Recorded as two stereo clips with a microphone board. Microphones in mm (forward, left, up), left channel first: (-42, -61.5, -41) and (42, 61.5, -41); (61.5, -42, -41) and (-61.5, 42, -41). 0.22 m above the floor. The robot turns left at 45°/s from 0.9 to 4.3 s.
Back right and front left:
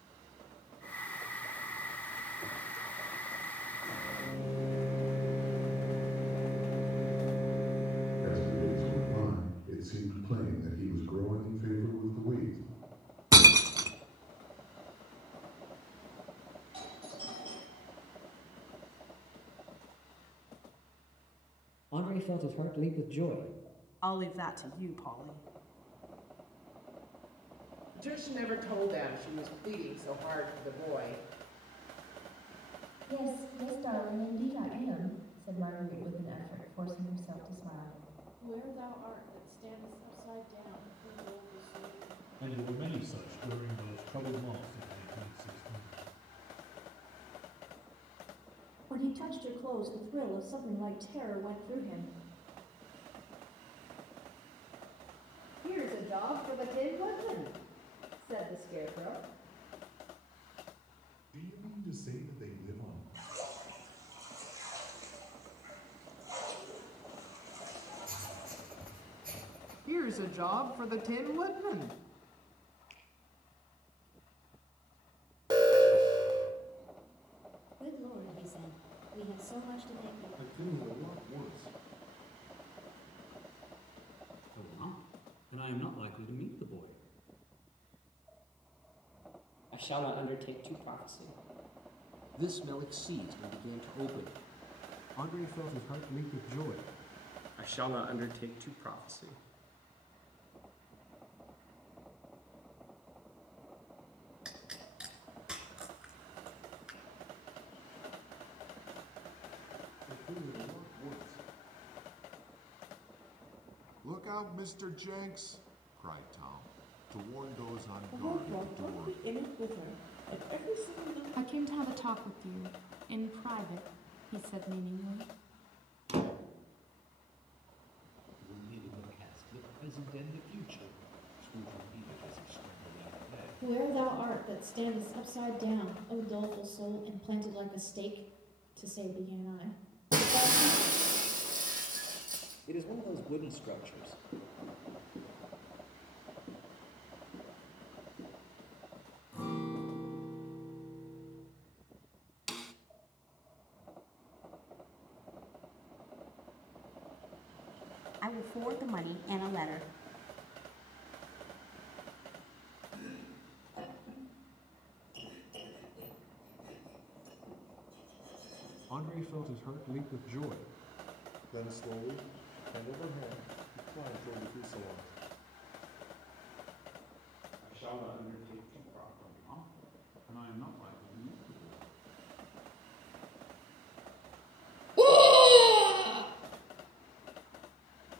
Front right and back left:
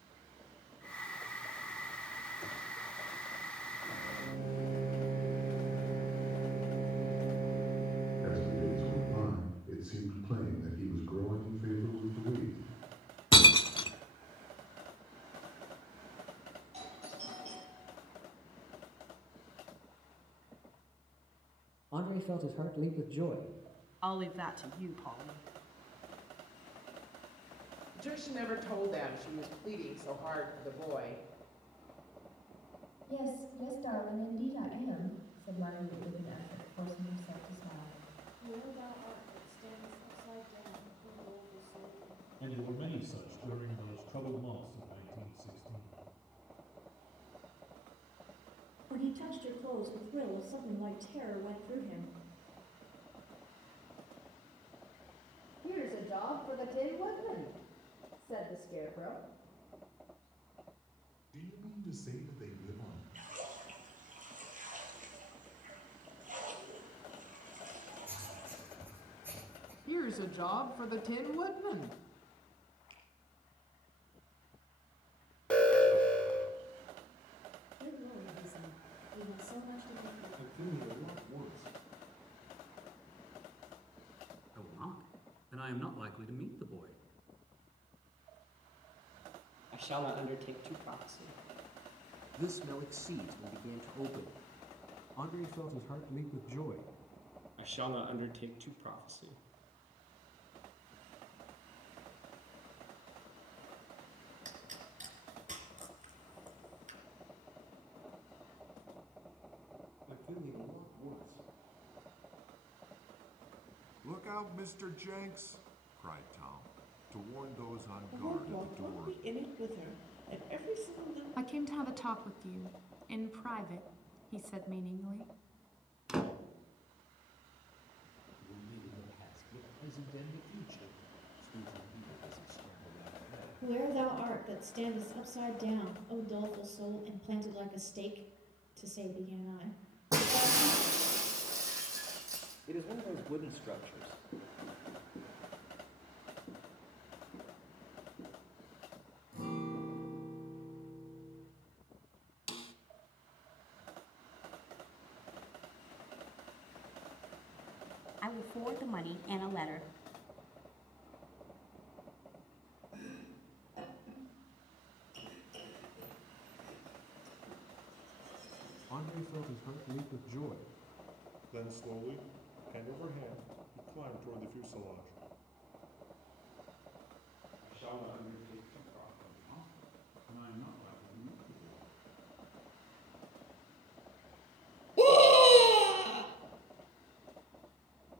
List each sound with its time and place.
3.9 s a microwave: 155° left, 6.5 m; by 9.2 s 135° left, 6.5 m
8.2 s a man speaking: 70° left, 8.5 m
13.3 s breaking glass: straight ahead, 0.6 m
16.7 s a doorbell: 105° left, 6 m
21.9 s a man speaking: 160° right, 4 m
24.0 s a woman speaking: 150° right, 1.1 m
27.9 s a woman speaking: 55° left, 6 m
33.1 s a woman speaking: 15° left, 6.5 m
38.4 s a woman speaking: 105° left, 6.5 m
42.4 s a man speaking: 5° left, 5.5 m
48.9 s a woman speaking: 115° left, 6.5 m
55.6 s a woman speaking: 30° left, 4.5 m
61.3 s a man speaking: 55° left, 7 m
63.1 s a splash: 125° left, 2.5 m
68.1 s writing: 70° left, 5.5 m
69.9 s a woman speaking: 5° left, 1.3 m
72.9 s a finger snap: 90° left, 4.5 m
75.5 s an alarm: 40° left, 2.5 m
77.8 s a woman speaking: 145° left, 5 m
80.4 s a man speaking: 110° left, 4.5 m
84.5 s a man speaking: 125° right, 2.5 m
89.7 s a man speaking: 175° right, 4.5 m
92.4 s a man speaking: 90° left, 1.5 m
95.2 s a man speaking: 80° right, 1.3 m
97.6 s a man speaking: 125° left, 2 m
104.5 s a pop: 140° left, 3 m
110.1 s a man speaking: 120° left, 4 m
114.0 s a man speaking: 85° left, 1.3 m
118.1 s a woman speaking: 115° left, 3.5 m
121.4 s a woman speaking: 55° left, 1.4 m
126.1 s a door slam: 60° left, 1.4 m
128.4 s a man speaking: 35° left, 4.5 m
133.6 s a woman speaking: 110° left, 4 m
140.1 s breaking glass: 80° left, 4.5 m
142.7 s a man speaking: 135° right, 4 m
144.3 s knocking: 5° left, 6 m
149.3 s a guitar: 135° left, 6.5 m
152.5 s a snare drum: 35° right, 1.0 m
158.2 s a woman speaking: 20° left, 1.2 m
162.9 s chopping: 110° left, 8.5 m
168.9 s a man speaking: 20° right, 1.7 m
171.5 s a man speaking: 175° left, 3 m
177.6 s a man speaking: 100° left, 10 m
179.2 s a man speaking: 150° left, 8.5 m
185.0 s a scream: straight ahead, 3 m